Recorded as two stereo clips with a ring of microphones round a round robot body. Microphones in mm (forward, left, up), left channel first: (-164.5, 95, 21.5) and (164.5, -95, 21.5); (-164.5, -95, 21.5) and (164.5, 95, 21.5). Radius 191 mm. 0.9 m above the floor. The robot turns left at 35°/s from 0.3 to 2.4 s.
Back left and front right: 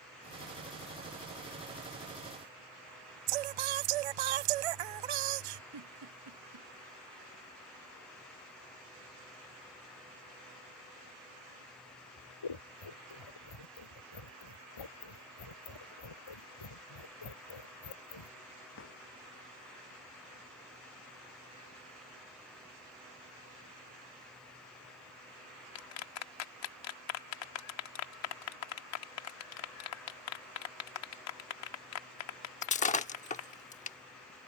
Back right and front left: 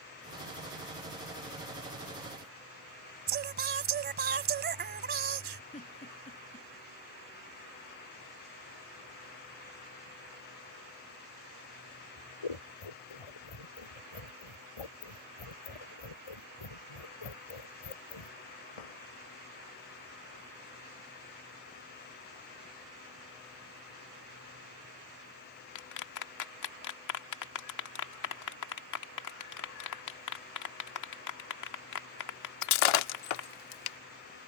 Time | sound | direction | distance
3.3 | singing | 35° right | ?
5.7 | a giggle | 75° right | ?
12.2 | scissors | 175° right | ?
18.8 | a drawer | 150° right | ?
25.8 | a clap | 165° left | ?
32.6 | breaking glass | 140° right | ?